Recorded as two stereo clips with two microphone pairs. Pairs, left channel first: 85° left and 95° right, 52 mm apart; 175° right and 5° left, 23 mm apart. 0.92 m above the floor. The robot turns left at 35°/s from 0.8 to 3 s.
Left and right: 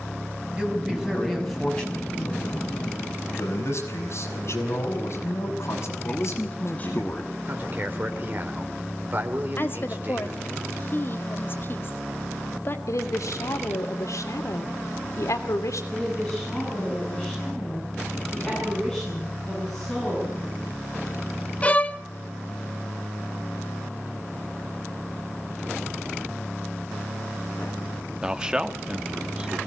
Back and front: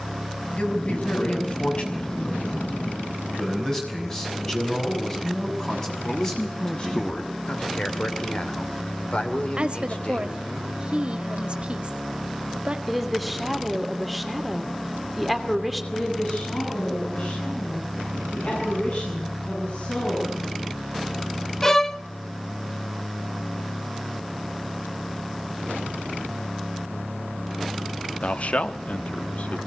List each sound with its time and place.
0.6 s a man speaking: 165° right, 6 m; by 7.0 s 115° left, 6 m
6.0 s a man speaking: 145° left, 2 m
7.5 s a man speaking: 145° right, 4 m
9.6 s a woman speaking: 45° left, 2 m
12.9 s a woman speaking: 95° left, 2.5 m
15.9 s a woman speaking: 165° left, 8.5 m
21.6 s a violin: 130° left, 0.7 m
28.2 s a man speaking: 170° right, 1.2 m